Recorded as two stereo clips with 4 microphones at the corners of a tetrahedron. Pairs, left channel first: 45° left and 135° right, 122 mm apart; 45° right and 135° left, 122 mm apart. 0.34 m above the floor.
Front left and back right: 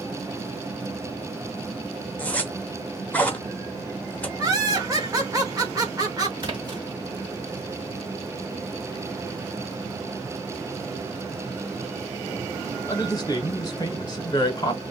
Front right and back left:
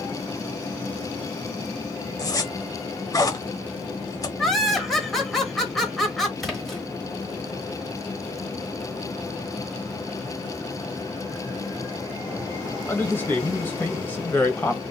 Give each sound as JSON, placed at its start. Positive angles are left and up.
{"t": 2.2, "sound": "a zipper", "azimuth_deg": -20, "distance_m": 0.7}
{"t": 4.4, "sound": "laughter", "azimuth_deg": -130, "distance_m": 0.9}
{"t": 6.4, "sound": "a splash", "azimuth_deg": -130, "distance_m": 1.2}
{"t": 12.9, "sound": "a woman speaking", "azimuth_deg": 15, "distance_m": 1.0}